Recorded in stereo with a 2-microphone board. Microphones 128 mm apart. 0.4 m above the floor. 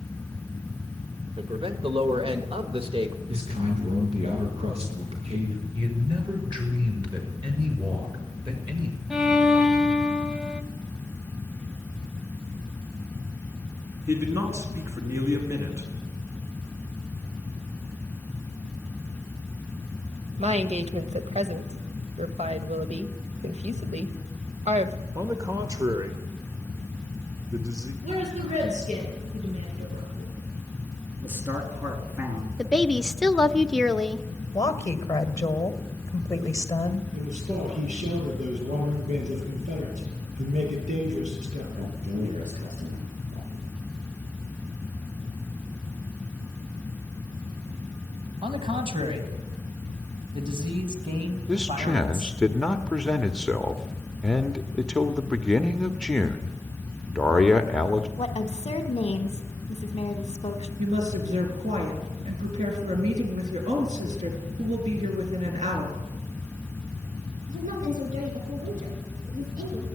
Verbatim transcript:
To prevent the lower end of the steak is kind along the outer crust of the cave, he had never dreamed that any walk, that any... He did not speak for nearly a minute. My engagements at present, replied Willoughby, confusedly, are... On the contrary, the disease... Where's the redskin? He demanded. The Stark heart found. The babies still love you dearly. Walkie, cried Joel, completely stunned. It was thought he shouldered those wandering bands of Confederates who make it dangerous to step on. Dangerous, cousin. On the contrary, the disease gained... This violence. Chance did not present itself, and until the beginning of June, Daria Alex... What absurd names, Missus Meredith spoke. You must observe quiet and prepare for a meeting with your own sister, who will be here within an hour. You know this was during the whole winter. It was England.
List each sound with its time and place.
1.4 s a man speaking: 45° right (ahead or behind), 1.5 m
3.3 s a man speaking: 50° right (ahead or behind), 7.5 m
5.7 s a man speaking: 40° right (ahead or behind), 6.5 m
9.1 s a violin: centre (ahead or behind), 1.4 m
14.1 s a man speaking: 20° right (ahead or behind), 5.5 m
20.4 s a woman speaking: 60° right (ahead or behind), 1.6 m
25.1 s a man speaking: 25° right (ahead or behind), 1.4 m
28.0 s a woman speaking: 55° right (ahead or behind), 10 m
31.2 s a man speaking: 15° right (ahead or behind), 5 m
32.6 s a woman speaking: 5° left (ahead or behind), 0.9 m
34.5 s a woman speaking: 25° left (ahead or behind), 1.8 m
37.1 s a man speaking: 80° right, 7.5 m
41.8 s a man speaking: 80° right, 7 m
48.4 s a man speaking: 40° right (ahead or behind), 3 m
51.5 s a man speaking: 5° left (ahead or behind), 1.0 m
58.2 s a woman speaking: 40° left (ahead or behind), 1.2 m
60.8 s a woman speaking: 60° right (ahead or behind), 5.5 m
67.5 s a woman speaking: 70° right (ahead or behind), 5 m